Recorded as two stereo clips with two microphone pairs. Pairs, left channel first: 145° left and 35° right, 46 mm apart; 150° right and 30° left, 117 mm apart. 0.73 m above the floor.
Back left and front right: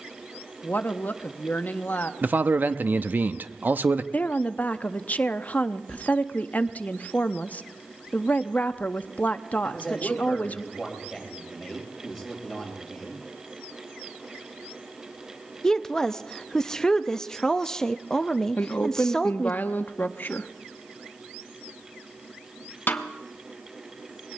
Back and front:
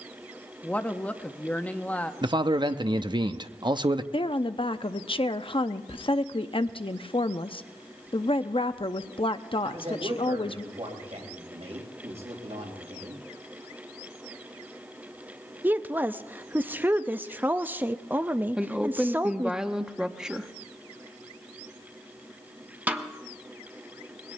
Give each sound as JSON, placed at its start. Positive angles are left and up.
{"t": 0.6, "sound": "a woman speaking", "azimuth_deg": 135, "distance_m": 0.9}
{"t": 2.2, "sound": "a man speaking", "azimuth_deg": 0, "distance_m": 0.6}
{"t": 4.1, "sound": "a woman speaking", "azimuth_deg": -175, "distance_m": 0.7}
{"t": 9.6, "sound": "a man speaking", "azimuth_deg": 55, "distance_m": 4.5}
{"t": 15.6, "sound": "a woman speaking", "azimuth_deg": 85, "distance_m": 0.6}
{"t": 18.6, "sound": "a woman speaking", "azimuth_deg": 110, "distance_m": 1.0}
{"t": 22.9, "sound": "a snare drum", "azimuth_deg": 105, "distance_m": 1.2}